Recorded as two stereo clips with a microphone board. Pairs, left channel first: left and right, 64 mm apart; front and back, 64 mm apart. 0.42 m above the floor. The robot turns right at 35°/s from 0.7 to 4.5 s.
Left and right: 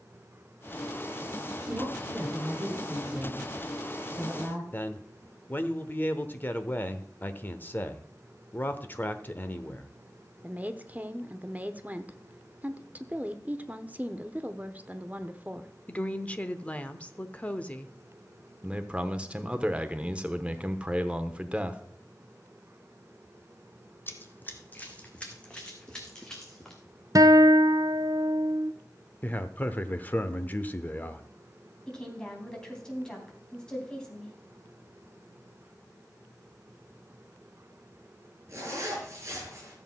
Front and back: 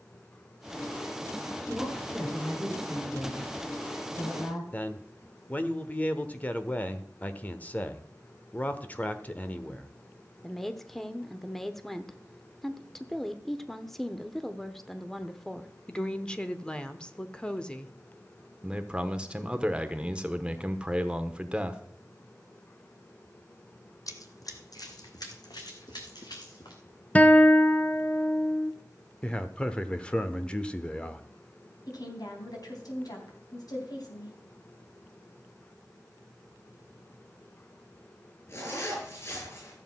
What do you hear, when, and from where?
1.6 s a woman speaking: 100° right, 6.5 m; by 4.6 s straight ahead, 6.5 m
4.7 s a man speaking: 50° left, 1.0 m
10.4 s a woman speaking: 80° right, 0.9 m
15.9 s a woman speaking: 55° left, 0.8 m
18.6 s a man speaking: 130° right, 0.9 m
24.1 s running footsteps: 35° left, 1.3 m; by 26.8 s 10° left, 3 m
27.1 s a guitar: 70° right, 0.8 m
29.2 s a man speaking: 60° left, 0.9 m
31.9 s a woman speaking: 10° left, 3.5 m
38.5 s a zipper: 45° right, 8 m